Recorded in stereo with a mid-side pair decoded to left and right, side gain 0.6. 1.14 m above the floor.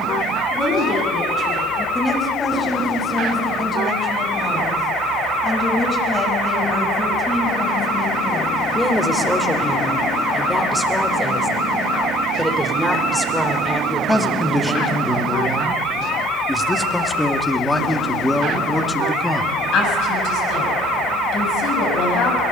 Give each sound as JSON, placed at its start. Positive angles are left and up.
{"t": 0.5, "sound": "a woman speaking", "azimuth_deg": 40, "distance_m": 9.0}
{"t": 1.9, "sound": "a woman speaking", "azimuth_deg": 30, "distance_m": 6.0}
{"t": 8.8, "sound": "a woman speaking", "azimuth_deg": 5, "distance_m": 3.5}
{"t": 13.9, "sound": "a man speaking", "azimuth_deg": 10, "distance_m": 2.5}
{"t": 19.7, "sound": "a woman speaking", "azimuth_deg": 60, "distance_m": 6.5}